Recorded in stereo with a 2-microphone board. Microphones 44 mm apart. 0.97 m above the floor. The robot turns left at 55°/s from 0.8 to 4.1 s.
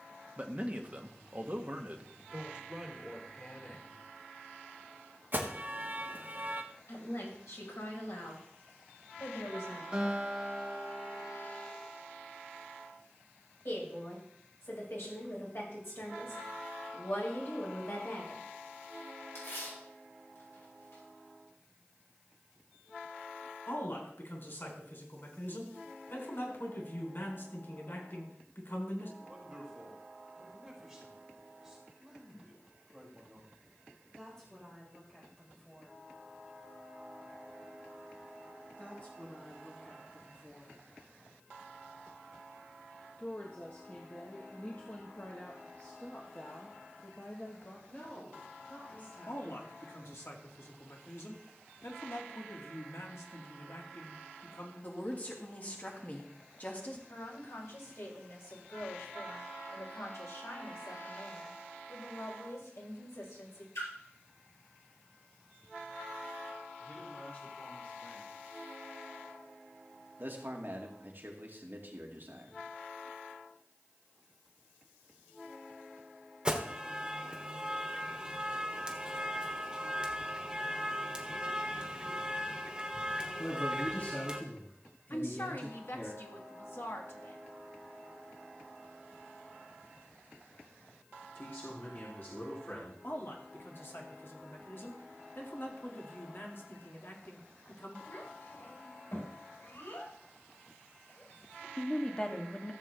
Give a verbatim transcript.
But many of them, although learned, don't run or panic. At length she cried aloud, but there was no "Here, boy," said the fisherman with affected sternness. "What are you doing with that dagger?" All life becomes a psychophysical mechanism, and from that point of view, man's thinking and acting become the necessary. Wonderful, magnificent, splendid, cried Montgomery. That's what I look at them for. That's what I look at them for. Towards us came they, and each one cried out, "Stop, thou, if I have got no." All life becomes a psychophysical mechanism, and from that point of view, man's thinking and acting become. The word certainly struck me, just as her unconscious stateliness of girlish form and the conscious shyness of her manner were the loveliest inconsistency. He didn't answer Thomas' name. Thus far, madam, I cheerfully submit to your desire. I'm sorry we vexed you with the bazaar today. Teach Sir Minium, his little friend. All life becomes a psychophysical mechanism, and from that point of view, man's thinking and acting become. You knew me better, wouldn't it?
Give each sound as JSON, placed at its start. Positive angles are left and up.
{"t": 0.4, "sound": "a man speaking", "azimuth_deg": -55, "distance_m": 1.0}
{"t": 2.3, "sound": "a woman speaking", "azimuth_deg": -140, "distance_m": 2.5}
{"t": 5.3, "sound": "an alarm", "side_deg": -45, "distance_m": 1.5}
{"t": 6.9, "sound": "a woman speaking", "side_deg": 85, "distance_m": 4.5}
{"t": 9.9, "sound": "a guitar", "side_deg": -20, "distance_m": 2.5}
{"t": 13.7, "sound": "a woman speaking", "side_deg": 70, "distance_m": 5.0}
{"t": 19.4, "sound": "tearing paper", "side_deg": 60, "distance_m": 5.0}
{"t": 23.7, "sound": "a man speaking", "side_deg": 55, "distance_m": 3.5}
{"t": 29.2, "sound": "a man speaking", "side_deg": -5, "distance_m": 5.5}
{"t": 34.1, "sound": "a woman speaking", "side_deg": 10, "distance_m": 4.5}
{"t": 38.7, "sound": "a woman speaking", "side_deg": 30, "distance_m": 6.0}
{"t": 43.2, "sound": "a woman speaking", "side_deg": 40, "distance_m": 1.2}
{"t": 47.9, "sound": "a woman speaking", "side_deg": 40, "distance_m": 6.0}
{"t": 49.3, "sound": "a man speaking", "side_deg": 75, "distance_m": 2.0}
{"t": 54.8, "sound": "a woman speaking", "side_deg": 35, "distance_m": 1.7}
{"t": 57.1, "sound": "a woman speaking", "side_deg": 80, "distance_m": 4.0}
{"t": 63.8, "sound": "a splash", "side_deg": 80, "distance_m": 4.5}
{"t": 66.8, "sound": "a man speaking", "side_deg": 40, "distance_m": 4.0}
{"t": 70.2, "sound": "a man speaking", "side_deg": -50, "distance_m": 2.0}
{"t": 76.5, "sound": "an alarm", "side_deg": -20, "distance_m": 1.3}
{"t": 83.4, "sound": "a man speaking", "side_deg": 40, "distance_m": 2.0}
{"t": 85.1, "sound": "a woman speaking", "side_deg": 60, "distance_m": 1.6}
{"t": 91.3, "sound": "a man speaking", "side_deg": 50, "distance_m": 2.5}
{"t": 93.0, "sound": "a man speaking", "side_deg": 55, "distance_m": 2.0}
{"t": 98.0, "sound": "a child speaking", "side_deg": 70, "distance_m": 3.5}
{"t": 101.8, "sound": "a woman speaking", "side_deg": 25, "distance_m": 1.4}